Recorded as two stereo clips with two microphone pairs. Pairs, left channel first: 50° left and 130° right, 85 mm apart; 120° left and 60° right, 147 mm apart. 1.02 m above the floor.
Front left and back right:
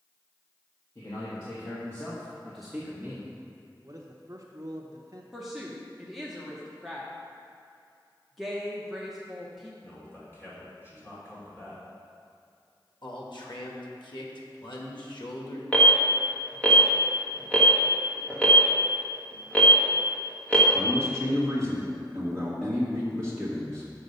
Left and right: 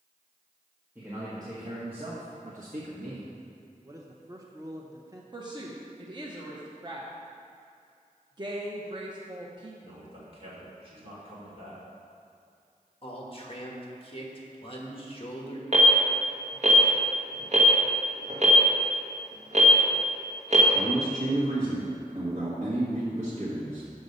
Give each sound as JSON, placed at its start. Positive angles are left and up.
{"t": 0.9, "sound": "a man speaking", "azimuth_deg": 15, "distance_m": 1.7}
{"t": 3.8, "sound": "a man speaking", "azimuth_deg": -115, "distance_m": 0.6}
{"t": 5.3, "sound": "a woman speaking", "azimuth_deg": -45, "distance_m": 0.8}
{"t": 9.8, "sound": "a man speaking", "azimuth_deg": -10, "distance_m": 2.5}
{"t": 13.0, "sound": "a man speaking", "azimuth_deg": 70, "distance_m": 1.5}
{"t": 15.7, "sound": "an alarm", "azimuth_deg": -20, "distance_m": 1.2}
{"t": 20.7, "sound": "a man speaking", "azimuth_deg": -30, "distance_m": 1.4}